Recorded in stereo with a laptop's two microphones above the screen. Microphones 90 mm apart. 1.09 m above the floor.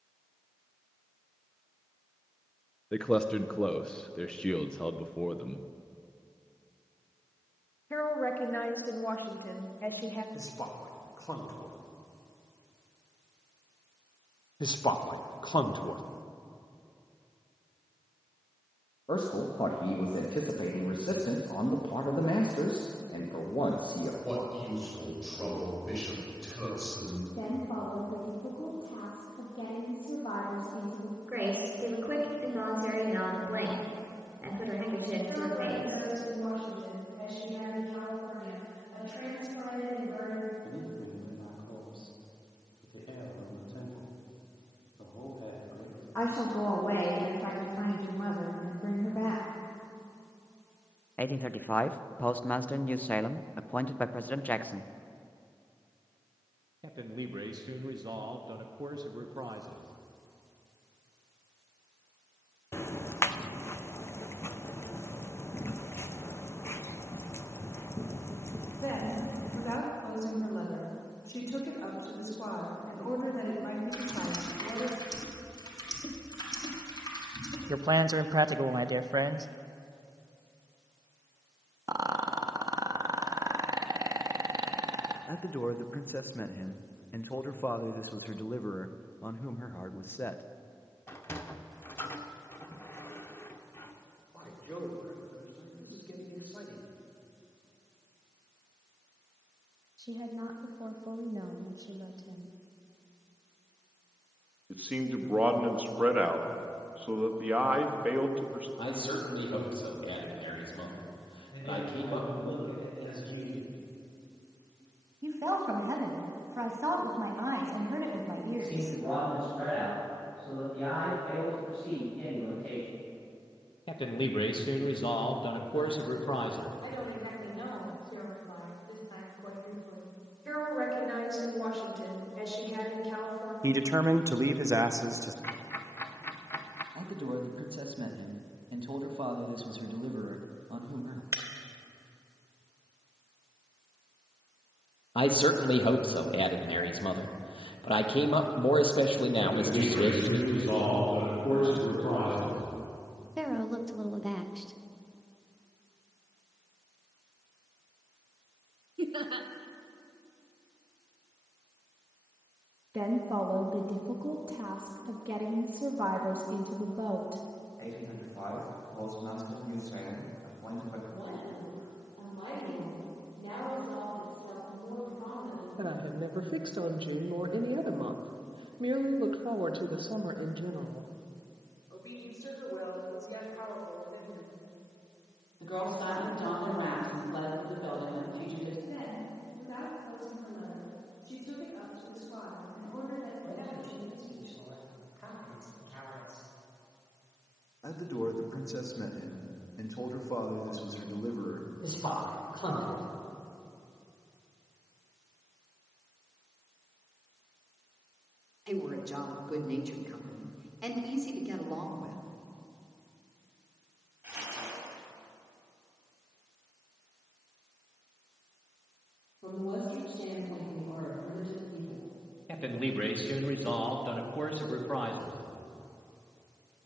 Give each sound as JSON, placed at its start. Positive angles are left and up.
{"t": 2.9, "sound": "a man speaking", "side_deg": 10, "distance_m": 0.5}
{"t": 7.9, "sound": "a woman speaking", "side_deg": 20, "distance_m": 0.9}
{"t": 10.3, "sound": "a man speaking", "side_deg": 35, "distance_m": 1.3}
{"t": 14.6, "sound": "a man speaking", "side_deg": 55, "distance_m": 0.9}
{"t": 19.1, "sound": "a man speaking", "side_deg": 65, "distance_m": 1.1}
{"t": 24.2, "sound": "a man speaking", "side_deg": 5, "distance_m": 4.5}
{"t": 27.4, "sound": "a woman speaking", "side_deg": 70, "distance_m": 1.9}
{"t": 31.3, "sound": "a woman speaking", "side_deg": -20, "distance_m": 4.0}
{"t": 35.2, "sound": "a woman speaking", "side_deg": 25, "distance_m": 5.5}
{"t": 40.6, "sound": "a man speaking", "side_deg": 70, "distance_m": 2.5}
{"t": 46.1, "sound": "a woman speaking", "side_deg": 30, "distance_m": 1.7}
{"t": 51.2, "sound": "a man speaking", "side_deg": 20, "distance_m": 0.6}
{"t": 56.8, "sound": "a man speaking", "side_deg": -50, "distance_m": 0.7}
{"t": 62.7, "sound": "ticking", "side_deg": 30, "distance_m": 0.5}
{"t": 68.8, "sound": "a woman speaking", "side_deg": 35, "distance_m": 2.0}
{"t": 73.9, "sound": "typing on a keyboard", "side_deg": 50, "distance_m": 1.8}
{"t": 77.7, "sound": "a man speaking", "side_deg": -50, "distance_m": 0.6}
{"t": 81.9, "sound": "a rattle", "side_deg": -45, "distance_m": 0.8}
{"t": 85.3, "sound": "a man speaking", "side_deg": 25, "distance_m": 0.5}
{"t": 91.1, "sound": "a sliding door", "side_deg": 30, "distance_m": 0.8}
{"t": 94.3, "sound": "a man speaking", "side_deg": 20, "distance_m": 3.5}
{"t": 100.0, "sound": "a woman speaking", "side_deg": -45, "distance_m": 1.5}
{"t": 104.7, "sound": "a man speaking", "side_deg": -15, "distance_m": 1.4}
{"t": 108.8, "sound": "a man speaking", "side_deg": 75, "distance_m": 2.5}
{"t": 111.5, "sound": "a man speaking", "side_deg": 65, "distance_m": 4.5}
{"t": 115.2, "sound": "a woman speaking", "side_deg": -35, "distance_m": 1.9}
{"t": 118.5, "sound": "a man speaking", "side_deg": 15, "distance_m": 5.5}
{"t": 123.9, "sound": "a man speaking", "side_deg": 65, "distance_m": 1.3}
{"t": 126.8, "sound": "a woman speaking", "side_deg": 60, "distance_m": 2.5}
{"t": 130.4, "sound": "a woman speaking", "side_deg": 5, "distance_m": 5.0}
{"t": 133.6, "sound": "a man speaking", "side_deg": -35, "distance_m": 0.6}
{"t": 135.4, "sound": "ticking", "side_deg": 25, "distance_m": 0.7}
{"t": 136.9, "sound": "a man speaking", "side_deg": -75, "distance_m": 1.2}
{"t": 141.3, "sound": "breaking glass", "side_deg": -30, "distance_m": 1.0}
{"t": 145.2, "sound": "a man speaking", "side_deg": 85, "distance_m": 1.0}
{"t": 149.4, "sound": "a man speaking", "side_deg": 75, "distance_m": 2.5}
{"t": 153.4, "sound": "a woman speaking", "side_deg": -5, "distance_m": 0.6}
{"t": 159.0, "sound": "laughter", "side_deg": -70, "distance_m": 0.8}
{"t": 162.9, "sound": "a woman speaking", "side_deg": -25, "distance_m": 0.9}
{"t": 167.8, "sound": "a man speaking", "side_deg": 35, "distance_m": 5.0}
{"t": 171.1, "sound": "a woman speaking", "side_deg": 85, "distance_m": 4.5}
{"t": 175.8, "sound": "a woman speaking", "side_deg": -65, "distance_m": 0.9}
{"t": 181.9, "sound": "a woman speaking", "side_deg": 40, "distance_m": 3.5}
{"t": 185.6, "sound": "a woman speaking", "side_deg": 70, "distance_m": 3.5}
{"t": 188.9, "sound": "a woman speaking", "side_deg": 40, "distance_m": 2.5}
{"t": 193.4, "sound": "a man speaking", "side_deg": 15, "distance_m": 4.0}
{"t": 197.8, "sound": "a man speaking", "side_deg": 40, "distance_m": 1.6}
{"t": 201.8, "sound": "a man speaking", "side_deg": 55, "distance_m": 3.0}
{"t": 208.7, "sound": "a woman speaking", "side_deg": -5, "distance_m": 2.5}
{"t": 214.2, "sound": "crumpling", "side_deg": -15, "distance_m": 3.5}
{"t": 219.4, "sound": "a woman speaking", "side_deg": 80, "distance_m": 3.0}
{"t": 222.5, "sound": "a man speaking", "side_deg": 15, "distance_m": 2.0}